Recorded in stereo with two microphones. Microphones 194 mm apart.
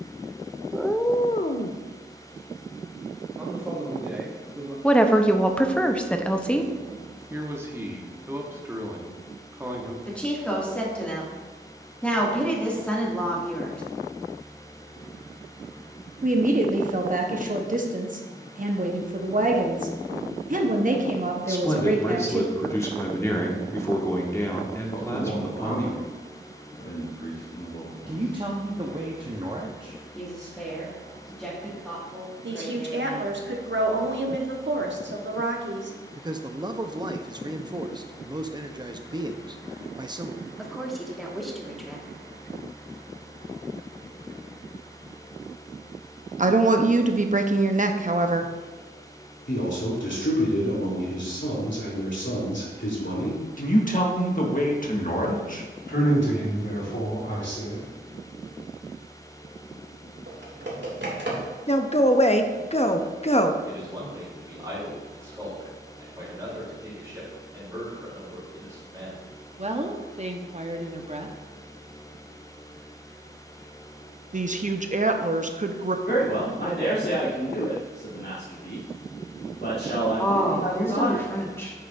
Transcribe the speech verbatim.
Whatever you all prefer, said Elsie. Here was he, Philip Sterling, calling who? The chief ghost said to them, "Now pity this son-in-law of yours." We immediately fell back a short distance and waited for the wagons. And when they came up, there was great activity. Splendid bracelet produced by veneering before going down, and plasma upon leaving. Can you tell me the way to Norwich? He is spare, dejected, thoughtful. These huge antlers could grow only amid the forests of the Rockies. Because the love of life is reinforced in most energized beings by someone. Of course he did not wish to retract. I don't want you to be breaking your neck, however. He also distributed among his sons and their sons his money. Can you tell me the way to Norwich? Turning to him, therefore, I said, "Now go away, go, go." It is one thing to be idle and sulk, and quite another to take a ship and murder a number of innocent men. Well, they inquired in a breath. These huge antlers could grow. Very well, I dare say I can do it, said the master thief. But shall I? Ah, that was not French.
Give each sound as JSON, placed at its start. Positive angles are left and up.
{"t": 0.7, "sound": "a cat meowing", "side_deg": -5, "distance_m": 0.5}
{"t": 3.4, "sound": "a man speaking", "side_deg": -10, "distance_m": 1.1}
{"t": 4.8, "sound": "a woman speaking", "side_deg": 5, "distance_m": 0.6}
{"t": 7.3, "sound": "a man speaking", "side_deg": -10, "distance_m": 1.1}
{"t": 10.1, "sound": "a woman speaking", "side_deg": 5, "distance_m": 1.8}
{"t": 16.2, "sound": "a woman speaking", "side_deg": -45, "distance_m": 0.9}
{"t": 21.5, "sound": "a man speaking", "side_deg": 15, "distance_m": 1.5}
{"t": 24.9, "sound": "a man speaking", "side_deg": 50, "distance_m": 1.7}
{"t": 28.1, "sound": "a man speaking", "side_deg": -25, "distance_m": 0.8}
{"t": 30.1, "sound": "a woman speaking", "side_deg": 0, "distance_m": 1.5}
{"t": 32.4, "sound": "a woman speaking", "side_deg": -70, "distance_m": 1.2}
{"t": 36.1, "sound": "a man speaking", "side_deg": -20, "distance_m": 0.6}
{"t": 40.6, "sound": "a woman speaking", "side_deg": 0, "distance_m": 1.4}
{"t": 46.4, "sound": "a woman speaking", "side_deg": -40, "distance_m": 0.6}
{"t": 49.5, "sound": "a man speaking", "side_deg": 70, "distance_m": 2.5}
{"t": 53.6, "sound": "a man speaking", "side_deg": 45, "distance_m": 1.4}
{"t": 55.9, "sound": "a man speaking", "side_deg": 70, "distance_m": 3.5}
{"t": 60.3, "sound": "typing on a keyboard", "side_deg": -70, "distance_m": 2.0}
{"t": 61.7, "sound": "a man speaking", "side_deg": 35, "distance_m": 0.6}
{"t": 63.6, "sound": "a man speaking", "side_deg": -15, "distance_m": 3.5}
{"t": 69.6, "sound": "a woman speaking", "side_deg": -35, "distance_m": 0.9}
{"t": 74.3, "sound": "a woman speaking", "side_deg": -40, "distance_m": 0.6}
{"t": 76.0, "sound": "a man speaking", "side_deg": 60, "distance_m": 2.0}
{"t": 80.2, "sound": "a woman speaking", "side_deg": 10, "distance_m": 1.5}